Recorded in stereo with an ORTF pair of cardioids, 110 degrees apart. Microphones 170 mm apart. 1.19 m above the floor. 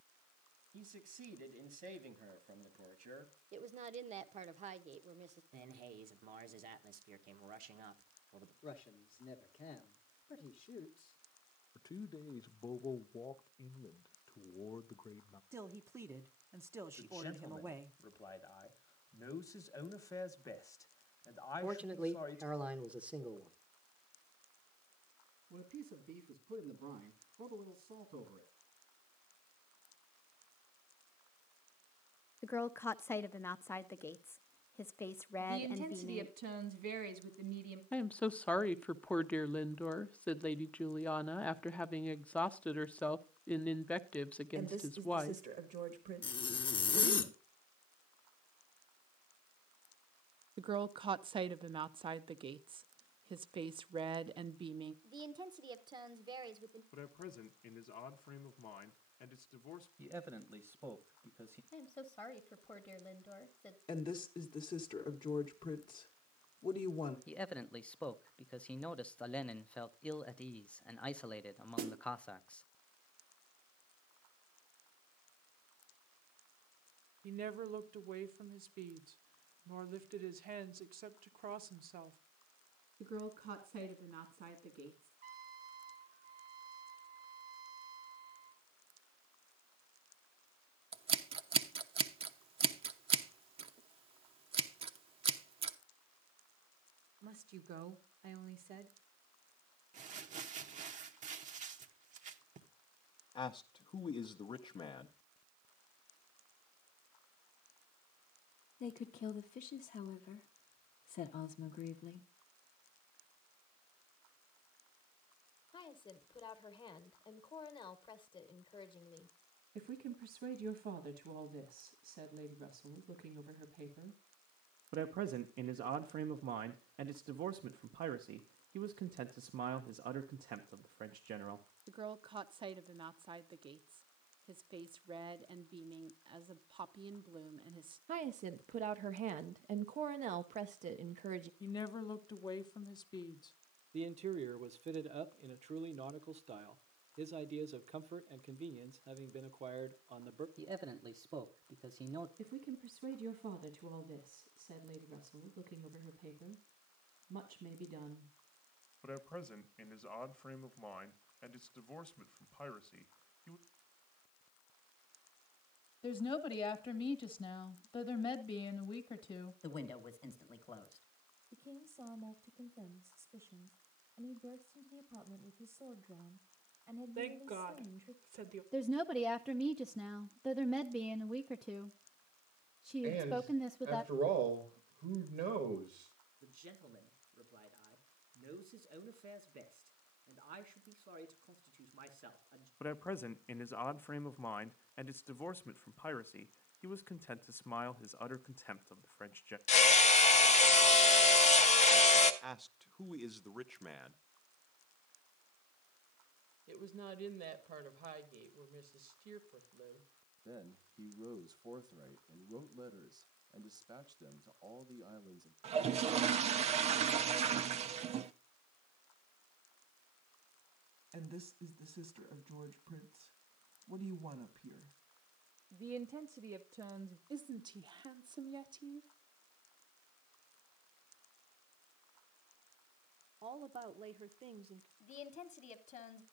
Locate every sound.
0.7 s a man speaking: 65° right, 1.6 m
3.5 s a woman speaking: 45° right, 0.9 m
5.5 s a man speaking: 65° right, 1.1 m
8.6 s a man speaking: 35° left, 0.9 m
11.8 s a man speaking: 25° left, 0.5 m
15.5 s a man speaking: 15° right, 0.7 m
17.0 s a man speaking: 20° left, 1.2 m
21.6 s a man speaking: 10° right, 0.8 m
25.5 s a man speaking: 65° right, 1.7 m
32.4 s a woman speaking: 15° left, 0.6 m
35.4 s a woman speaking: 70° right, 1.9 m
37.9 s a woman speaking: 10° left, 0.7 m
44.5 s a woman speaking: 70° right, 1.5 m
46.2 s a zipper: 30° left, 1.5 m
50.6 s a woman speaking: 30° right, 0.6 m
55.0 s a woman speaking: 30° right, 0.9 m
56.9 s a man speaking: 60° left, 0.8 m
60.0 s a man speaking: 15° right, 1.0 m
61.7 s a woman speaking: 15° left, 1.1 m
63.9 s a woman speaking: 25° left, 1.0 m
67.3 s a man speaking: 5° left, 0.6 m
71.8 s a snare drum: 65° right, 1.0 m
77.2 s a woman speaking: 65° right, 1.1 m
83.0 s a woman speaking: 70° right, 1.8 m
85.2 s a trumpet: 60° right, 1.4 m
90.9 s scissors: 35° right, 0.8 m
97.2 s a woman speaking: 70° right, 1.2 m
99.9 s crumpling: 50° right, 0.9 m
103.3 s a man speaking: 35° left, 0.7 m
108.8 s a woman speaking: 50° left, 0.8 m
115.7 s a woman speaking: 30° left, 1.2 m
119.8 s a woman speaking: 65° right, 1.6 m
124.9 s a man speaking: 65° right, 0.7 m
131.9 s a woman speaking: 30° right, 0.7 m
138.1 s a woman speaking: 50° right, 0.6 m
141.6 s a woman speaking: 25° left, 0.8 m
143.9 s a man speaking: 45° right, 0.9 m
150.6 s a man speaking: 30° right, 0.8 m
152.4 s a woman speaking: 65° right, 1.5 m
159.0 s a man speaking: 5° left, 1.0 m
166.0 s a woman speaking: 30° left, 1.3 m
169.6 s a woman speaking: 25° left, 1.2 m
171.5 s a woman speaking: 20° right, 1.0 m
177.2 s a woman speaking: 70° right, 1.4 m
178.7 s a woman speaking: straight ahead, 0.5 m
183.0 s a man speaking: 70° right, 1.5 m
186.4 s a man speaking: 70° right, 1.9 m
192.8 s a man speaking: 15° left, 0.6 m
199.7 s hammering: 45° left, 0.7 m
202.4 s a man speaking: straight ahead, 0.5 m
206.7 s a woman speaking: 70° right, 1.5 m
210.4 s a man speaking: 25° right, 1.0 m
215.6 s a toilet flushing: 45° right, 0.5 m
221.1 s a woman speaking: 45° right, 1.2 m
225.7 s a woman speaking: 25° right, 0.6 m
227.3 s a woman speaking: 30° right, 0.8 m
233.4 s a woman speaking: 40° right, 0.8 m
235.0 s a woman speaking: 45° left, 1.2 m